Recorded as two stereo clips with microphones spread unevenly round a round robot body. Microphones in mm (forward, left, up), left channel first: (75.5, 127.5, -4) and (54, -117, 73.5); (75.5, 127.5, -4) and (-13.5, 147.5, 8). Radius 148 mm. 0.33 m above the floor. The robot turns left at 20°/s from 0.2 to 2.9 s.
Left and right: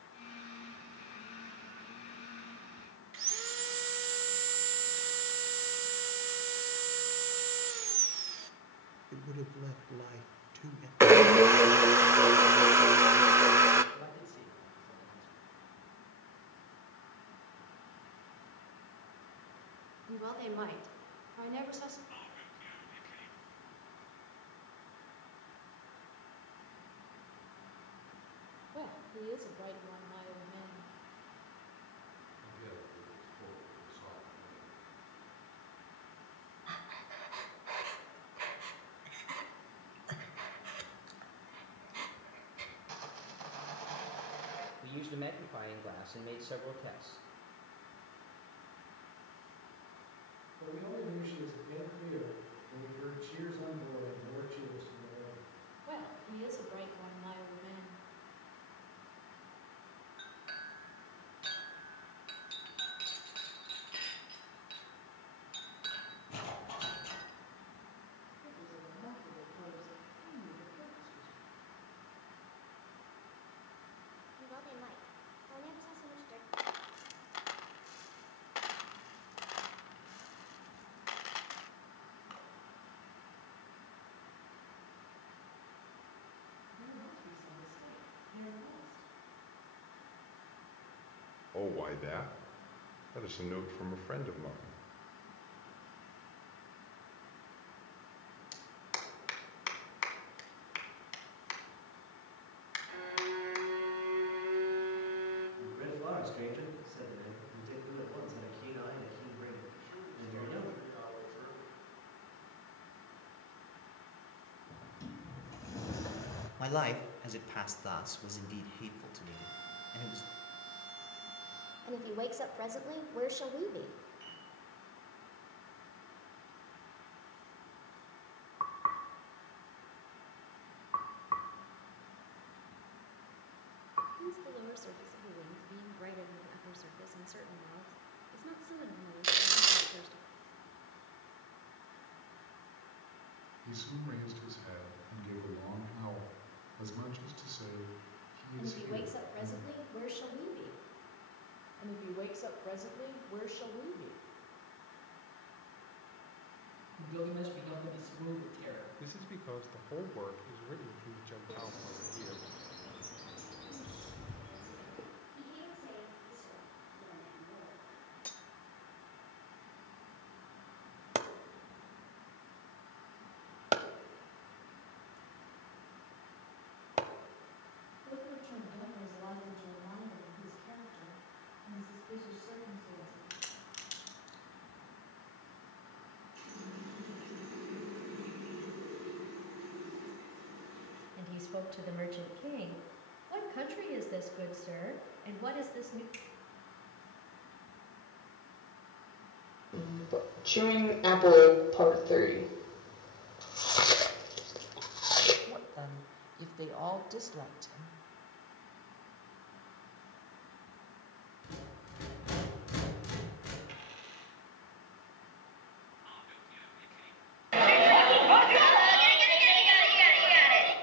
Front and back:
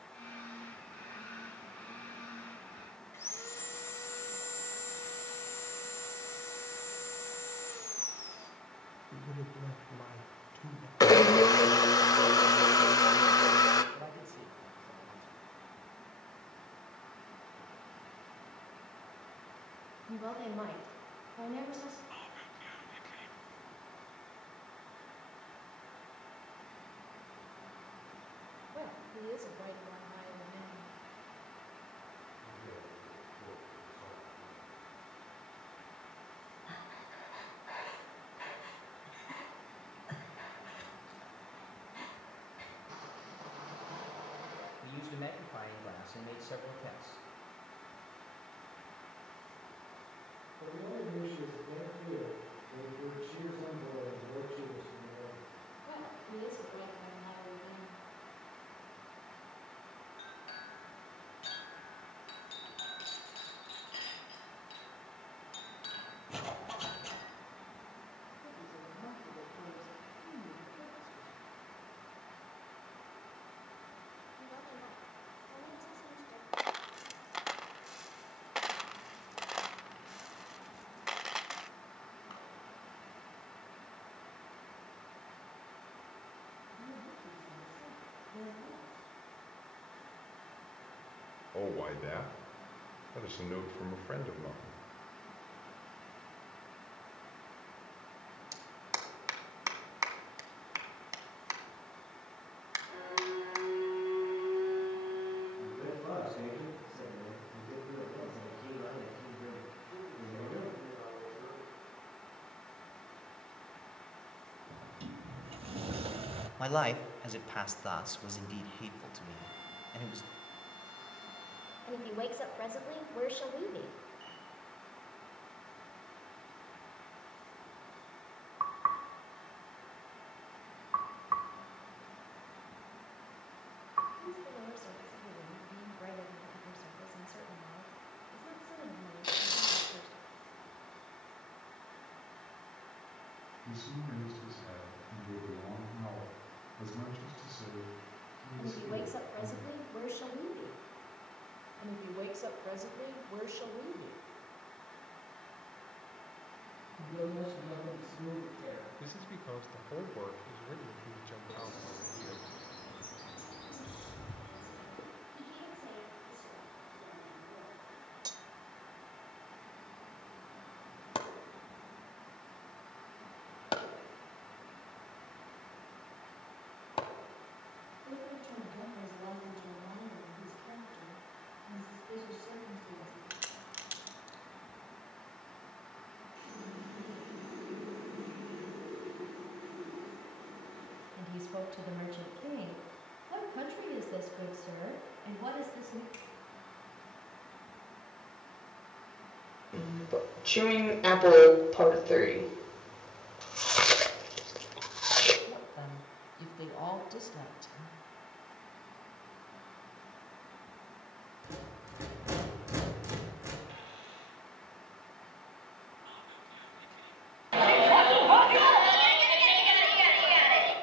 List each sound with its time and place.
3.1 s sawing: 55° right, 0.7 m
9.1 s a man speaking: 50° right, 0.9 m
11.0 s a blender: straight ahead, 0.7 m
13.9 s a man speaking: 105° left, 2.5 m
20.1 s a woman speaking: 100° right, 1.6 m
22.1 s whispering: 70° left, 1.6 m
28.7 s a woman speaking: 175° left, 1.0 m
32.4 s a man speaking: 80° right, 3.5 m
36.7 s breathing: 90° right, 1.2 m
42.9 s sawing: 120° right, 1.2 m
44.8 s a man speaking: 10° right, 1.3 m
50.6 s a man speaking: 150° right, 6 m
55.9 s a woman speaking: 25° right, 4.5 m
60.2 s a clink: 20° right, 2.5 m
66.3 s a zipper: 80° left, 4.5 m
68.4 s a woman speaking: 40° left, 4 m
74.4 s a woman speaking: 5° left, 1.9 m
76.5 s a dropped coin: 80° left, 0.6 m
82.3 s a splash: 5° left, 3.5 m
86.7 s a woman speaking: 120° right, 3.5 m
91.5 s a man speaking: 35° left, 1.1 m
98.5 s a clap: 115° left, 1.9 m
102.9 s a violin: 115° right, 1.5 m
105.6 s a man speaking: 105° right, 6 m
109.7 s a man speaking: 100° right, 5 m
114.7 s a sliding door: 155° left, 0.6 m
116.6 s a man speaking: 60° left, 1.5 m
119.3 s a violin: 100° right, 3.5 m
121.8 s a woman speaking: 5° left, 1.3 m
124.2 s a piano: 150° right, 5 m
128.6 s knocking: 175° right, 0.9 m
134.2 s a woman speaking: 60° right, 1.3 m
139.2 s tearing paper: 50° right, 1.4 m
143.7 s a man speaking: 90° right, 2 m
148.6 s a woman speaking: 45° left, 3.5 m
151.8 s a woman speaking: 125° left, 1.3 m
157.0 s a man speaking: 110° right, 6.5 m
159.0 s a man speaking: 35° left, 1.3 m
161.5 s a bird: 15° left, 3 m
165.3 s a woman speaking: 145° left, 5.5 m
168.2 s cutlery clinking: 140° left, 0.6 m
171.2 s chopping: 25° right, 0.8 m
178.1 s a woman speaking: 160° left, 6 m
183.3 s a crack: 100° left, 1.9 m
186.3 s a running tap: 140° right, 4 m
191.2 s a woman speaking: 160° right, 1.9 m
196.1 s a finger snap: 20° right, 3.5 m
199.7 s chewing: 55° left, 0.9 m
205.5 s a woman speaking: 10° right, 1.5 m
211.4 s a rattle: 110° left, 5 m
213.7 s a dropped coin: 140° right, 2.5 m
216.1 s whispering: 165° left, 1.6 m
217.5 s a shout: 165° right, 1.6 m